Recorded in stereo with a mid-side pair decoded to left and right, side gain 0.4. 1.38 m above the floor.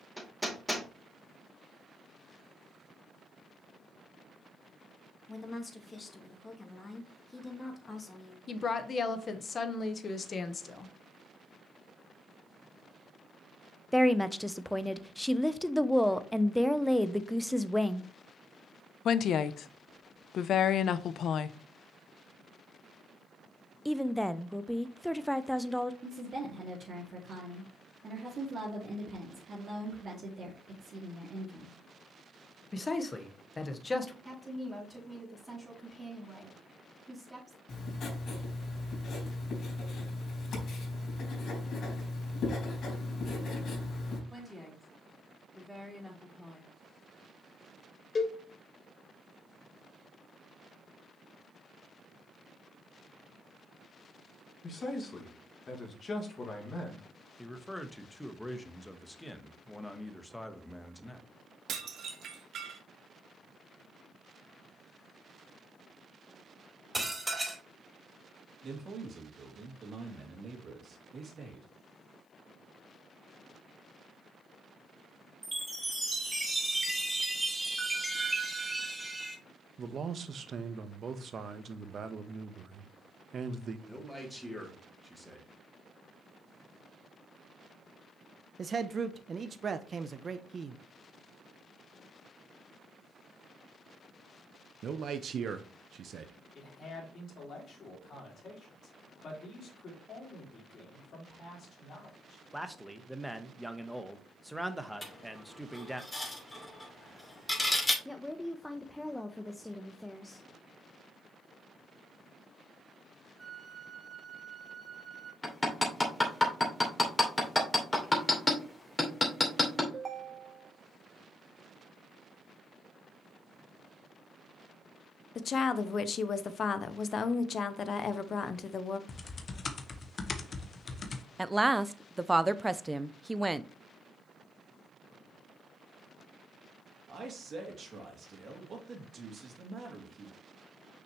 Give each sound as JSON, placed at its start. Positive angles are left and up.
{"t": 0.2, "sound": "hammering", "azimuth_deg": 5, "distance_m": 3.0}
{"t": 5.3, "sound": "a woman speaking", "azimuth_deg": 35, "distance_m": 2.0}
{"t": 8.5, "sound": "a woman speaking", "azimuth_deg": 50, "distance_m": 1.1}
{"t": 13.9, "sound": "a woman speaking", "azimuth_deg": 10, "distance_m": 0.7}
{"t": 19.1, "sound": "a woman speaking", "azimuth_deg": 70, "distance_m": 0.5}
{"t": 23.9, "sound": "a woman speaking", "azimuth_deg": 5, "distance_m": 0.6}
{"t": 26.0, "sound": "a woman speaking", "azimuth_deg": -50, "distance_m": 2.0}
{"t": 32.7, "sound": "a man speaking", "azimuth_deg": 35, "distance_m": 1.2}
{"t": 34.2, "sound": "a woman speaking", "azimuth_deg": -15, "distance_m": 3.0}
{"t": 37.7, "sound": "writing", "azimuth_deg": 70, "distance_m": 3.5}
{"t": 44.3, "sound": "a woman speaking", "azimuth_deg": 0, "distance_m": 3.5}
{"t": 48.1, "sound": "a cowbell", "azimuth_deg": 40, "distance_m": 1.8}
{"t": 54.6, "sound": "a man speaking", "azimuth_deg": 45, "distance_m": 2.0}
{"t": 57.4, "sound": "a man speaking", "azimuth_deg": 15, "distance_m": 1.1}
{"t": 61.7, "sound": "dishes clattering", "azimuth_deg": -65, "distance_m": 1.2}
{"t": 66.9, "sound": "dishes clattering", "azimuth_deg": -15, "distance_m": 4.0}
{"t": 68.6, "sound": "a man speaking", "azimuth_deg": -50, "distance_m": 2.5}
{"t": 75.4, "sound": "a chime", "azimuth_deg": -15, "distance_m": 3.5}
{"t": 79.8, "sound": "a man speaking", "azimuth_deg": -50, "distance_m": 1.0}
{"t": 83.9, "sound": "a man speaking", "azimuth_deg": 0, "distance_m": 2.5}
{"t": 88.6, "sound": "a man speaking", "azimuth_deg": -40, "distance_m": 0.7}
{"t": 94.8, "sound": "a man speaking", "azimuth_deg": -60, "distance_m": 0.6}
{"t": 96.5, "sound": "a man speaking", "azimuth_deg": 60, "distance_m": 3.5}
{"t": 102.5, "sound": "a man speaking", "azimuth_deg": -5, "distance_m": 1.1}
{"t": 105.0, "sound": "a dropped coin", "azimuth_deg": 20, "distance_m": 2.5}
{"t": 108.0, "sound": "a woman speaking", "azimuth_deg": 15, "distance_m": 0.8}
{"t": 113.4, "sound": "a flute", "azimuth_deg": -20, "distance_m": 1.7}
{"t": 115.4, "sound": "hammering", "azimuth_deg": 25, "distance_m": 2.5}
{"t": 119.9, "sound": "a ringtone", "azimuth_deg": -45, "distance_m": 0.8}
{"t": 125.3, "sound": "a woman speaking", "azimuth_deg": 55, "distance_m": 0.7}
{"t": 129.1, "sound": "typing on a keyboard", "azimuth_deg": 50, "distance_m": 1.0}
{"t": 131.4, "sound": "a woman speaking", "azimuth_deg": -15, "distance_m": 0.5}
{"t": 137.1, "sound": "a man speaking", "azimuth_deg": -50, "distance_m": 2.5}